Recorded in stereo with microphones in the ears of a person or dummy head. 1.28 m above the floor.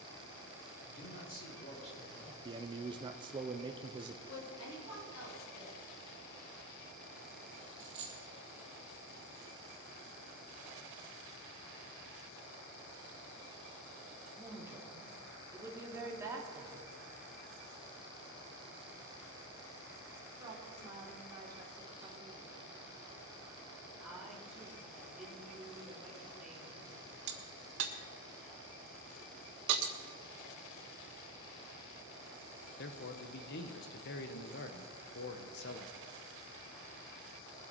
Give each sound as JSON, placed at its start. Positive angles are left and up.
{"t": 0.8, "sound": "a man speaking", "side_deg": 55, "distance_m": 3.5}
{"t": 2.5, "sound": "a man speaking", "side_deg": -20, "distance_m": 0.6}
{"t": 4.3, "sound": "a woman speaking", "side_deg": 75, "distance_m": 4.0}
{"t": 7.8, "sound": "a dropped coin", "side_deg": -35, "distance_m": 1.9}
{"t": 14.4, "sound": "a woman speaking", "side_deg": -10, "distance_m": 2.5}
{"t": 20.4, "sound": "a woman speaking", "side_deg": -20, "distance_m": 3.0}
{"t": 24.0, "sound": "a man speaking", "side_deg": 0, "distance_m": 3.5}
{"t": 27.3, "sound": "a crack", "side_deg": -70, "distance_m": 1.6}
{"t": 32.8, "sound": "a man speaking", "side_deg": 55, "distance_m": 0.9}